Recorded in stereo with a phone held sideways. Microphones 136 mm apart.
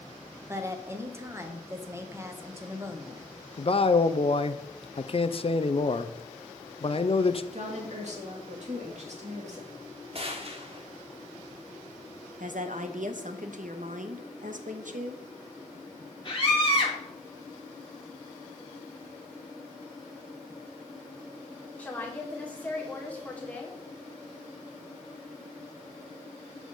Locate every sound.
0.5 s a woman speaking: 20° right (ahead or behind), 1.1 m
3.6 s a man speaking: 45° left (ahead or behind), 0.5 m
7.5 s a woman speaking: 60° right (ahead or behind), 2.5 m
10.2 s a gunshot: 45° right (ahead or behind), 1.2 m
12.4 s a woman speaking: 70° right (ahead or behind), 0.8 m
16.2 s a scream: 30° left (ahead or behind), 1.5 m
21.8 s a woman speaking: 10° left (ahead or behind), 1.9 m